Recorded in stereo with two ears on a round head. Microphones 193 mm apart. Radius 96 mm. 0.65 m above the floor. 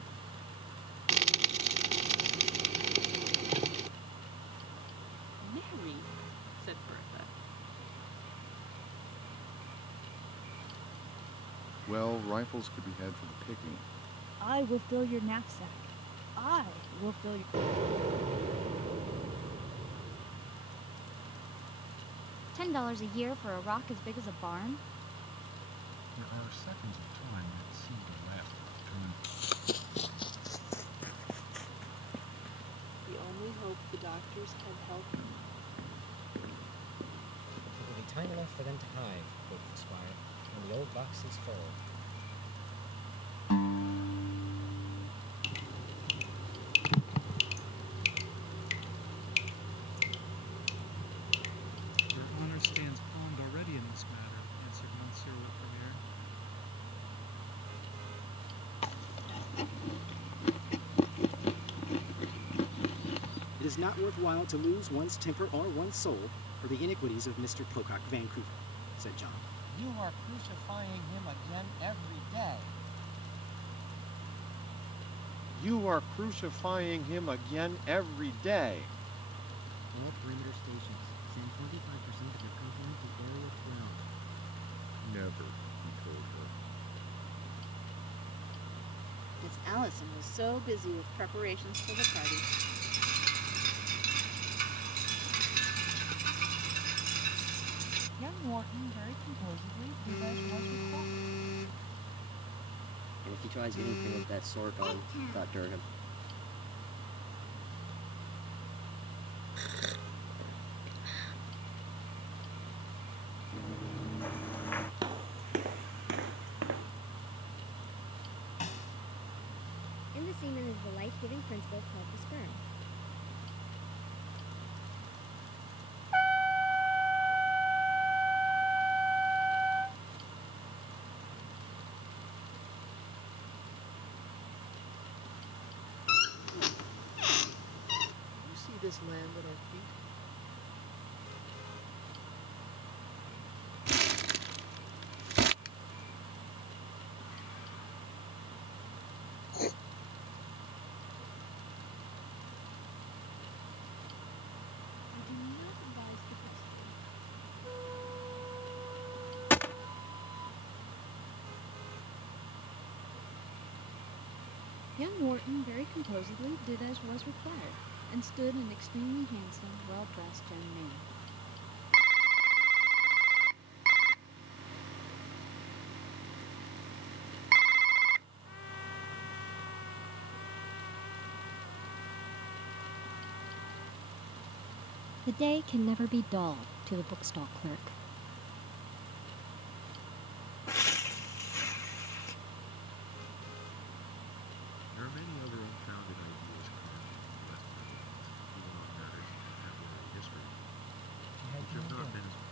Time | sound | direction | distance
1.1 | frying | 30° right (ahead or behind) | ?
5.4 | a woman speaking | 60° right (ahead or behind) | ?
11.9 | a man speaking | 5° left (ahead or behind) | ?
14.4 | a woman speaking | 30° right (ahead or behind) | ?
17.5 | an explosion | 30° right (ahead or behind) | ?
22.6 | a woman speaking | centre (ahead or behind) | ?
26.2 | a man speaking | 70° right (ahead or behind) | ?
29.2 | running footsteps | 60° left (ahead or behind) | ?
33.1 | a woman speaking | 30° right (ahead or behind) | ?
35.1 | footsteps | 60° right (ahead or behind) | ?
37.8 | a man speaking | 40° right (ahead or behind) | ?
43.5 | a guitar | 80° left | ?
45.4 | dripping | 30° left (ahead or behind) | ?
52.1 | a man speaking | 85° left | ?
58.8 | chewing | 30° left (ahead or behind) | ?
63.6 | a man speaking | 55° left (ahead or behind) | ?
69.7 | a man speaking | 25° right (ahead or behind) | ?
75.6 | a man speaking | 5° right (ahead or behind) | ?
79.9 | a man speaking | 80° right | ?
85.0 | a man speaking | 65° right (ahead or behind) | ?
89.4 | a woman speaking | 40° right (ahead or behind) | ?
91.7 | a chime | 40° right (ahead or behind) | ?
98.2 | a woman speaking | 10° right (ahead or behind) | ?
100.0 | a phone buzzing | 75° left (ahead or behind) | ?
103.2 | a man speaking | 40° right (ahead or behind) | ?
104.8 | a child speaking | 65° left (ahead or behind) | ?
109.6 | a gasp | 60° right (ahead or behind) | ?
113.5 | chewing | 10° left (ahead or behind) | ?
115.0 | footsteps | 20° right (ahead or behind) | ?
118.6 | a snare drum | 35° left (ahead or behind) | ?
120.1 | a woman speaking | 40° left (ahead or behind) | ?
126.1 | a trumpet | 5° right (ahead or behind) | ?
136.1 | a squeak | 75° left (ahead or behind) | ?
138.4 | a man speaking | 50° right (ahead or behind) | ?
143.9 | crumpling | 50° right (ahead or behind) | ?
145.7 | a finger snap | 45° left (ahead or behind) | ?
149.5 | writing | 45° left (ahead or behind) | ?
155.1 | a woman speaking | 85° left | ?
157.6 | a flute | 15° right (ahead or behind) | ?
159.5 | a gunshot | 10° left (ahead or behind) | ?
165.0 | a woman speaking | 40° right (ahead or behind) | ?
171.9 | typing on a keyboard | 50° right (ahead or behind) | ?
178.4 | a trumpet | 55° left (ahead or behind) | ?
185.3 | a woman speaking | 25° right (ahead or behind) | ?
190.7 | laughter | 15° left (ahead or behind) | ?
194.9 | a man speaking | 70° left (ahead or behind) | ?
201.4 | a man speaking | 5° left (ahead or behind) | ?